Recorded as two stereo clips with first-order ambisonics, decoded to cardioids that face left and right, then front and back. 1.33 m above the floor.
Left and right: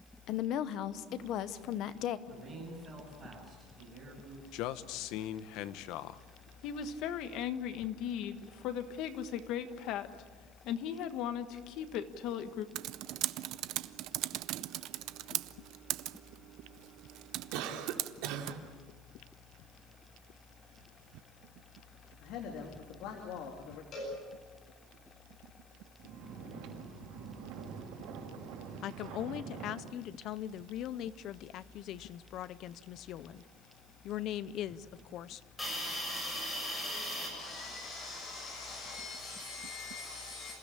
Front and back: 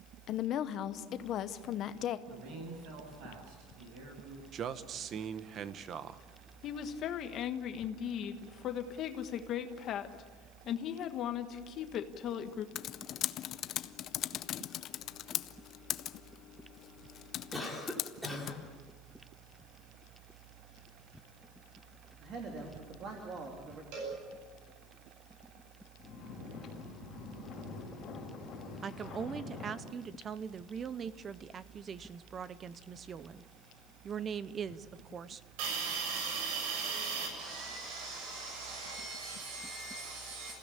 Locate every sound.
0.3 s a woman speaking: 50° left, 1.0 m
2.3 s a man speaking: 165° right, 9.5 m
4.5 s a man speaking: 120° left, 0.9 m
6.6 s a woman speaking: 50° left, 1.4 m
12.8 s typing on a keyboard: 50° right, 0.6 m
17.5 s a cough: 95° right, 3 m
22.2 s a man speaking: 125° left, 3 m
23.9 s a cowbell: 150° left, 10 m
26.0 s snoring: 70° right, 5.5 m
28.8 s a woman speaking: 120° left, 0.6 m
35.6 s a hiss: 170° left, 6.5 m
37.4 s sawing: 150° left, 7.5 m